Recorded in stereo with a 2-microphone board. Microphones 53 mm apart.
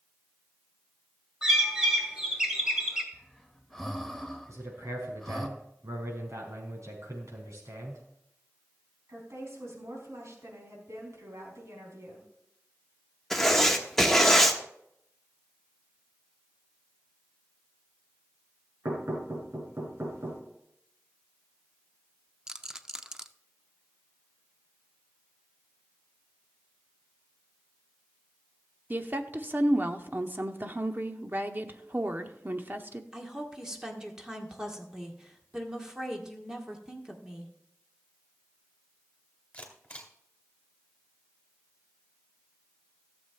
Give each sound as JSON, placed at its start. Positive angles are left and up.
{"t": 1.4, "sound": "a bird", "side_deg": -10, "distance_m": 2.0}
{"t": 3.1, "sound": "breathing", "side_deg": 0, "distance_m": 1.3}
{"t": 4.5, "sound": "a man speaking", "side_deg": -80, "distance_m": 4.5}
{"t": 9.1, "sound": "a woman speaking", "side_deg": -65, "distance_m": 4.0}
{"t": 13.3, "sound": "writing", "side_deg": 5, "distance_m": 1.1}
{"t": 18.9, "sound": "knocking", "side_deg": -55, "distance_m": 5.0}
{"t": 22.5, "sound": "a rattle", "side_deg": -15, "distance_m": 0.5}
{"t": 28.9, "sound": "a woman speaking", "side_deg": -40, "distance_m": 0.8}
{"t": 33.1, "sound": "a woman speaking", "side_deg": -10, "distance_m": 1.5}
{"t": 39.5, "sound": "a camera shutter", "side_deg": 20, "distance_m": 2.0}